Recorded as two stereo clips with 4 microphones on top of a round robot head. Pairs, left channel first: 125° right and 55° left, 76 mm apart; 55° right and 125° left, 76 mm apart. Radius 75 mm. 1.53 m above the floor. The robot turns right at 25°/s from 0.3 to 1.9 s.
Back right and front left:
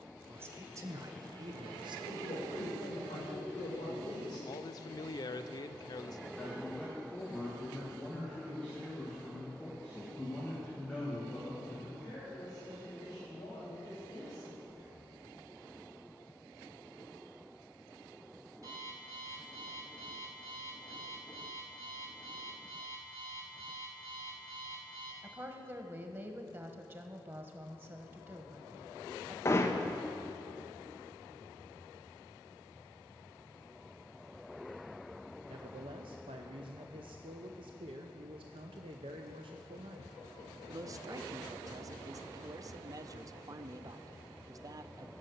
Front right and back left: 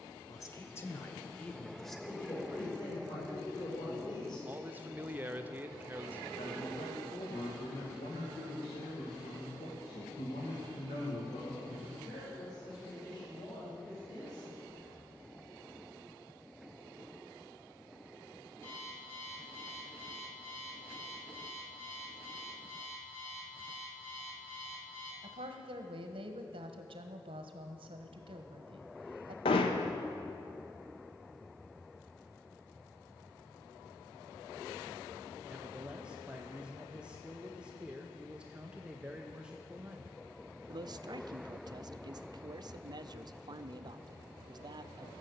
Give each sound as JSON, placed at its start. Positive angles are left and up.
{"t": 0.3, "sound": "a man speaking", "azimuth_deg": -5, "distance_m": 1.1}
{"t": 2.1, "sound": "a man speaking", "azimuth_deg": -90, "distance_m": 5.0}
{"t": 4.5, "sound": "a man speaking", "azimuth_deg": -165, "distance_m": 0.6}
{"t": 6.4, "sound": "a man speaking", "azimuth_deg": -45, "distance_m": 2.0}
{"t": 12.0, "sound": "a woman speaking", "azimuth_deg": -80, "distance_m": 3.5}
{"t": 14.6, "sound": "breathing", "azimuth_deg": 25, "distance_m": 4.5}
{"t": 18.6, "sound": "an alarm clock", "azimuth_deg": 10, "distance_m": 3.0}
{"t": 25.2, "sound": "a woman speaking", "azimuth_deg": 120, "distance_m": 1.1}
{"t": 29.4, "sound": "hammering", "azimuth_deg": -70, "distance_m": 0.7}
{"t": 35.5, "sound": "a man speaking", "azimuth_deg": 50, "distance_m": 0.6}
{"t": 40.7, "sound": "a man speaking", "azimuth_deg": 95, "distance_m": 0.5}